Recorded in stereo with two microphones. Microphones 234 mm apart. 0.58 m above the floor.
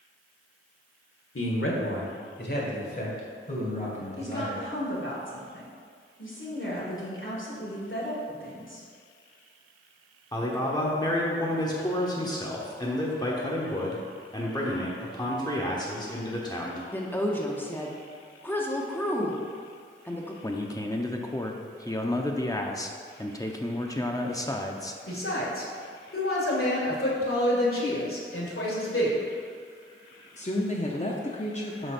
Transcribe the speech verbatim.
Being red and white, it had the effect Little Rock and He's gotten Desire. hung about something. You seem there looking absolutely fed up with things. Ali Baba married a woman as poor as himself and lived by cutting wood and bringing it upon three asses into the town. Then Ojo said, "Grizzle Crew!" And the when he came into the court, he unloaded the ass, and taking Morgiana aside. Besides, who wants a man a foot taller than she is, and twice as big? Soon they had left the creature far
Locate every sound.
1.4 s a man speaking: 65° left (ahead or behind), 1.3 m; by 4.7 s 30° left (ahead or behind), 3.5 m
4.2 s a woman speaking: 55° left (ahead or behind), 2 m
10.3 s a man speaking: 15° left (ahead or behind), 1.0 m
16.9 s a woman speaking: 10° left (ahead or behind), 0.8 m
20.4 s a man speaking: 15° left (ahead or behind), 0.6 m
25.1 s a woman speaking: 65° left (ahead or behind), 2.0 m
30.4 s a woman speaking: 30° left (ahead or behind), 0.6 m